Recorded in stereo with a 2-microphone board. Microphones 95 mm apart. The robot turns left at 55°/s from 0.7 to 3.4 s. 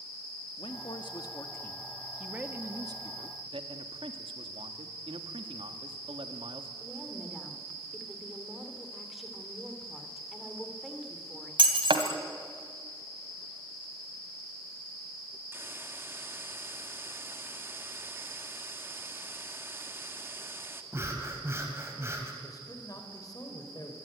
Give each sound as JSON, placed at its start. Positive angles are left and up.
{"t": 0.6, "sound": "a man speaking", "azimuth_deg": 75, "distance_m": 1.6}
{"t": 6.8, "sound": "a woman speaking", "side_deg": 0, "distance_m": 2.5}
{"t": 11.6, "sound": "breaking glass", "side_deg": -60, "distance_m": 1.9}
{"t": 15.5, "sound": "a hiss", "side_deg": -25, "distance_m": 1.3}
{"t": 20.9, "sound": "breathing", "side_deg": -25, "distance_m": 3.0}
{"t": 22.4, "sound": "a man speaking", "side_deg": 40, "distance_m": 3.5}